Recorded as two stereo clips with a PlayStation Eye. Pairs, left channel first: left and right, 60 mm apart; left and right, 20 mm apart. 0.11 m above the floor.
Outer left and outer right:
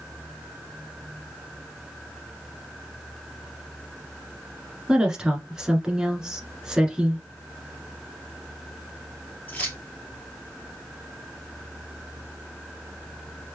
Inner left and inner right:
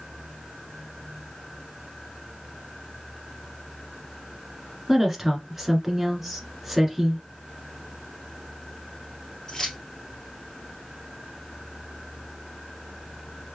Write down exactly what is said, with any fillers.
"Let us talk of something else," said he.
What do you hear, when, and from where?
4.9 s a woman speaking: 10° right (ahead or behind), 1.4 m
9.5 s keys jangling: 30° left (ahead or behind), 1.4 m